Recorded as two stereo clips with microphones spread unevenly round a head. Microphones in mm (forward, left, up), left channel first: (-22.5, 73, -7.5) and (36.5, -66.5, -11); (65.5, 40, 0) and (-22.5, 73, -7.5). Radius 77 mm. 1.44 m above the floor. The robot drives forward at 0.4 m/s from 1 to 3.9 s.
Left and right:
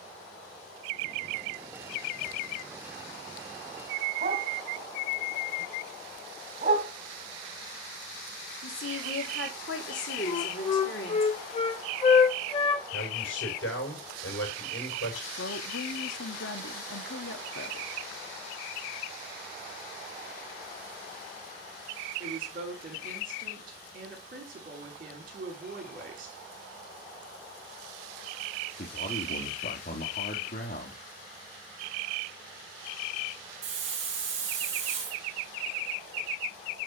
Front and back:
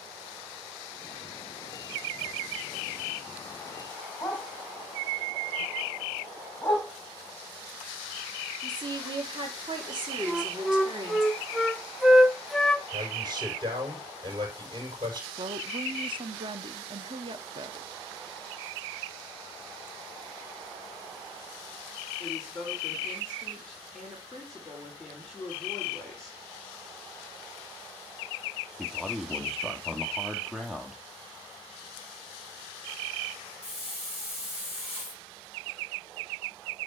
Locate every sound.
4.2 s a dog barking: 100° right, 1.8 m
8.6 s a woman speaking: 120° left, 4 m
10.2 s a flute: 65° left, 0.8 m
12.9 s a man speaking: 115° left, 6 m
15.4 s a woman speaking: 125° left, 1.0 m
22.2 s a woman speaking: 105° right, 4 m
28.8 s a man speaking: 75° left, 3.5 m
33.6 s a hiss: 115° right, 4 m